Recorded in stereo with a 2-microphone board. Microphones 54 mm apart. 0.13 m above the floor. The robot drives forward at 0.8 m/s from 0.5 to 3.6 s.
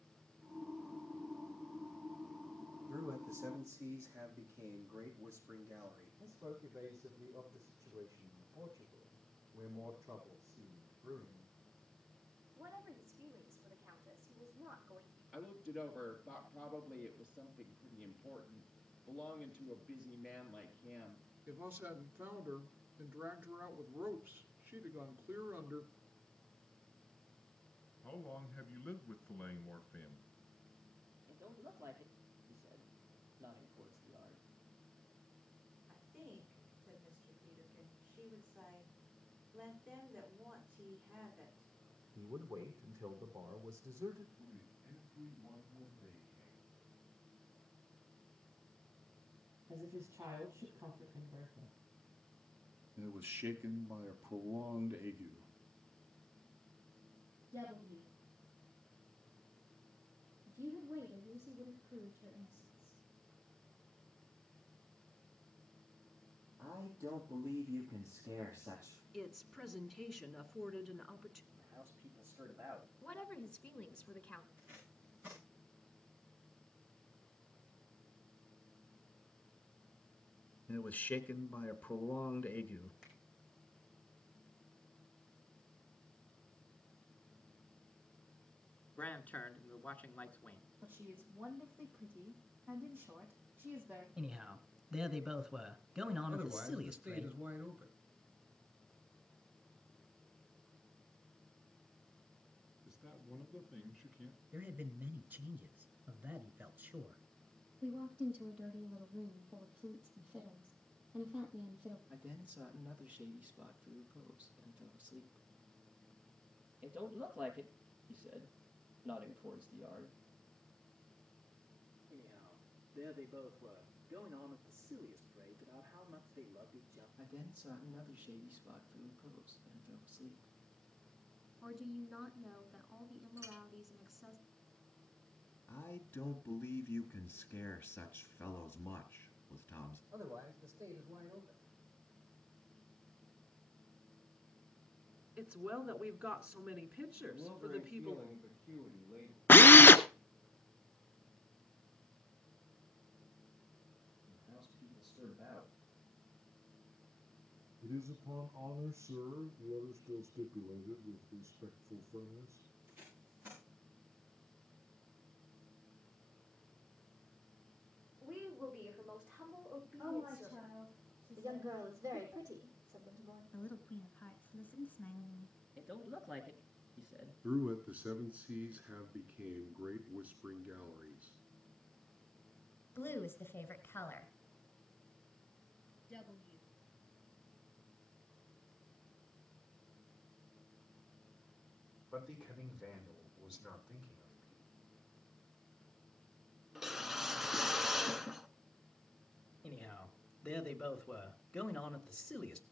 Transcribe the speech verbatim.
Through it, the seven seas have become great whispering gallery. He spoke evasively of the situation in Portugal, where more trouble seemed brewing. Whatever his feelings for the Countess, he was not going to... I looked it over, thought probably it was something pretty important, belonging to a busy man like him. If us hadn't found her and dragged her out with ropes, she'd have gone clear under. How long have you lived with the Langmore family? It don't look like it, he said, nodding towards the yard. I think, said Mister Peterkin, she would say, let them that want tea have it. He would wait until the bar was deserted. Everyone would wait. As if his child should comfort him Bertha. And it was shaken by a prolonged ague. W. If you had waited, Lucy would have proved her innocence. I don't believe you can scare such. Its presentation afforded an opportunity. The house people stirred about. Whatever his feelings for the Count. And it was shaken by a prolonged ague. Graham turned and the watching lights waned. But she is wonderfully pretty, and in short, she is very... Anyhow, there they both were, going on with the silliest thing. Otherwise, the stage is wide open. Is that one of the things you can't... There had been many changes. Of that he felt sure. We walked into a dirty little room full of flutes and fiddles, and a fountain and fiddle. I then sought another shady spot for repose, and fell asleep. It don't look like it, he said, nodding towards the yard. Anyhow, there they both were, going on at the silliest rate about how much they loved each other. I then sought another shady spot for repose, and fell asleep. Or do you not know that all the immoralities and excess... I don't believe you can scare such fellows much, was Tom's. Otherwise, the stage is wide open. It's well that we've got so many pictures for the people. House people stirred about. It is upon honor, sir, the other still stipulated with respectful firmness. We will be her most humble, obedient Oh, my servant. Child. The young girl is very pretty, said Winterbourne. The little Queen of Hearts listened smilingly. It don't look like it, he said. Through it, the seven seas have become great whispering galleries. Blue is the favorite color. W. But the cunning vandal was not thinking of Pete. Anyhow, there they both were, going on at the silliest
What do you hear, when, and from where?
2.9 s a man speaking: 60° right (ahead or behind), 5 m; by 6.1 s 55° right (ahead or behind), 5 m
6.2 s a man speaking: 70° right (ahead or behind), 6 m
12.6 s a woman speaking: 60° right (ahead or behind), 7 m
15.3 s a woman speaking: 10° right (ahead or behind), 2.5 m
21.5 s a woman speaking: 40° right (ahead or behind), 2 m
28.0 s a man speaking: 20° left (ahead or behind), 1.1 m
31.3 s a man speaking: 60° right (ahead or behind), 3.5 m
35.9 s a woman speaking: 25° right (ahead or behind), 9.5 m
42.1 s a man speaking: 75° right (ahead or behind), 5.5 m
44.3 s a man speaking: 15° right (ahead or behind), 9.5 m
49.7 s a woman speaking: 60° right (ahead or behind), 3.5 m
53.0 s a man speaking: 50° right (ahead or behind), 2 m
57.5 s a woman speaking: 55° right (ahead or behind), 4.5 m
60.5 s a woman speaking: 50° right (ahead or behind), 4 m
66.6 s a man speaking: 55° right (ahead or behind), 4 m
69.1 s a woman speaking: 5° right (ahead or behind), 1.7 m
71.5 s a man speaking: 50° right (ahead or behind), 8 m
73.0 s a woman speaking: 20° left (ahead or behind), 1.4 m
74.6 s tape being pulled: 40° right (ahead or behind), 9.5 m
80.7 s a man speaking: 30° left (ahead or behind), 1.2 m
83.0 s a finger snap: 10° right (ahead or behind), 5.5 m
89.0 s a man speaking: 30° left (ahead or behind), 1.3 m
90.8 s a woman speaking: 35° right (ahead or behind), 5.5 m
94.2 s a man speaking: 10° right (ahead or behind), 1.1 m
96.3 s a man speaking: 35° right (ahead or behind), 2.0 m
102.8 s a man speaking: 10° right (ahead or behind), 1.5 m
104.5 s a man speaking: 35° right (ahead or behind), 1.4 m
107.8 s a woman speaking: 20° right (ahead or behind), 4.5 m
112.1 s a man speaking: 30° right (ahead or behind), 3.5 m
116.8 s a man speaking: 30° right (ahead or behind), 4 m
122.1 s a man speaking: 60° right (ahead or behind), 7.5 m
127.2 s a man speaking: 30° right (ahead or behind), 4 m
131.6 s a woman speaking: 5° right (ahead or behind), 1.2 m
133.4 s a clink: 70° right (ahead or behind), 5 m
135.7 s a man speaking: 35° left (ahead or behind), 1.4 m
140.1 s a man speaking: 75° right (ahead or behind), 5.5 m
145.4 s a woman speaking: 25° right (ahead or behind), 1.5 m
147.2 s a man speaking: 5° right (ahead or behind), 7.5 m
149.5 s a drill: 40° left (ahead or behind), 0.7 m
154.3 s a man speaking: 5° right (ahead or behind), 6 m
157.8 s a man speaking: 60° right (ahead or behind), 5.5 m
162.9 s tape being pulled: 50° right (ahead or behind), 9.5 m
168.2 s a woman speaking: 20° right (ahead or behind), 8 m
170.0 s a woman speaking: 45° right (ahead or behind), 6.5 m
171.4 s a woman speaking: 75° right (ahead or behind), 4.5 m
173.5 s a woman speaking: 30° left (ahead or behind), 1.3 m
175.8 s a man speaking: 10° right (ahead or behind), 1.6 m
177.4 s a man speaking: 25° right (ahead or behind), 1.2 m
182.9 s a woman speaking: 45° left (ahead or behind), 1.7 m
186.1 s a woman speaking: 5° left (ahead or behind), 3 m
192.1 s a man speaking: 15° right (ahead or behind), 5.5 m
196.8 s a whoosh: 5° right (ahead or behind), 0.7 m
199.6 s a man speaking: 10° left (ahead or behind), 1.8 m